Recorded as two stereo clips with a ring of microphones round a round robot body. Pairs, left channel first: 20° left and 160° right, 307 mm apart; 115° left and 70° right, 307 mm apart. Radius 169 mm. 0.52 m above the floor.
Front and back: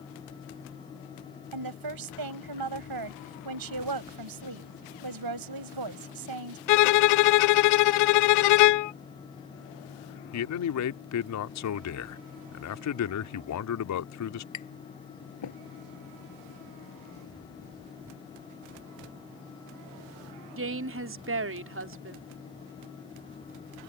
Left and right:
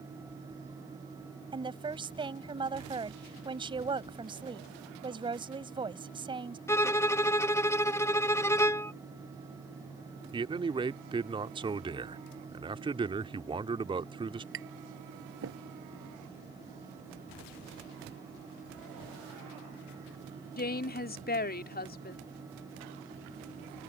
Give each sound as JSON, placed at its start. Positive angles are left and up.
{"t": 1.5, "sound": "a woman speaking", "azimuth_deg": -145}
{"t": 6.7, "sound": "a violin", "azimuth_deg": 30}
{"t": 10.3, "sound": "a man speaking", "azimuth_deg": 5}
{"t": 14.5, "sound": "tapping", "azimuth_deg": -15}
{"t": 20.6, "sound": "a woman speaking", "azimuth_deg": 165}